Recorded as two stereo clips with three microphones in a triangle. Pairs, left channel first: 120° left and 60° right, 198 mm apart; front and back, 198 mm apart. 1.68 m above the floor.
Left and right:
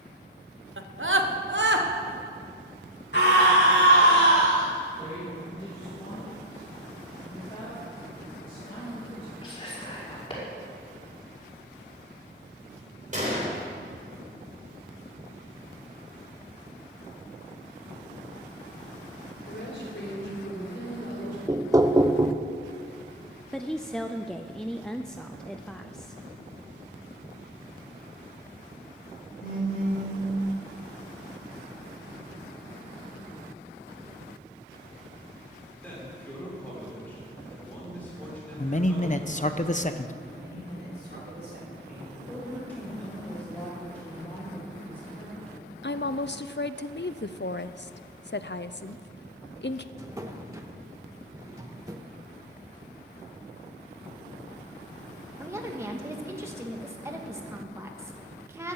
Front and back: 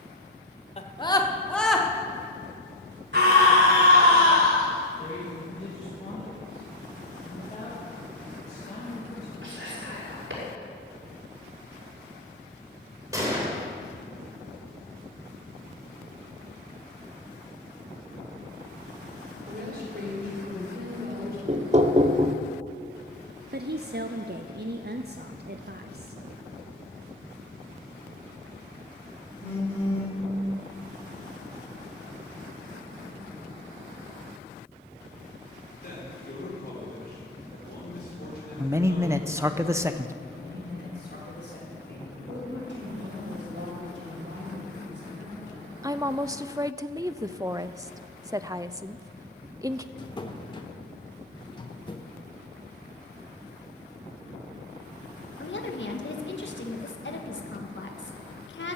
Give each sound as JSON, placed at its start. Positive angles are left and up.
{"t": 0.8, "sound": "a scream", "azimuth_deg": -55, "distance_m": 1.2}
{"t": 3.1, "sound": "a scream", "azimuth_deg": 150, "distance_m": 2.5}
{"t": 5.0, "sound": "a man speaking", "azimuth_deg": 55, "distance_m": 2.5}
{"t": 9.4, "sound": "whispering", "azimuth_deg": -175, "distance_m": 5.5}
{"t": 13.1, "sound": "a gunshot", "azimuth_deg": -110, "distance_m": 3.0}
{"t": 19.5, "sound": "a woman speaking", "azimuth_deg": 145, "distance_m": 4.0}
{"t": 21.5, "sound": "knocking", "azimuth_deg": -130, "distance_m": 0.7}
{"t": 23.5, "sound": "a woman speaking", "azimuth_deg": -155, "distance_m": 0.5}
{"t": 29.4, "sound": "a phone buzzing", "azimuth_deg": 75, "distance_m": 5.0}
{"t": 35.8, "sound": "a man speaking", "azimuth_deg": 40, "distance_m": 5.0}
{"t": 38.6, "sound": "a man speaking", "azimuth_deg": 110, "distance_m": 0.6}
{"t": 40.3, "sound": "a man speaking", "azimuth_deg": -25, "distance_m": 4.5}
{"t": 42.3, "sound": "a woman speaking", "azimuth_deg": -155, "distance_m": 6.0}
{"t": 45.8, "sound": "a woman speaking", "azimuth_deg": 105, "distance_m": 0.5}
{"t": 50.0, "sound": "a drawer", "azimuth_deg": -15, "distance_m": 0.8}
{"t": 55.4, "sound": "a woman speaking", "azimuth_deg": 15, "distance_m": 1.6}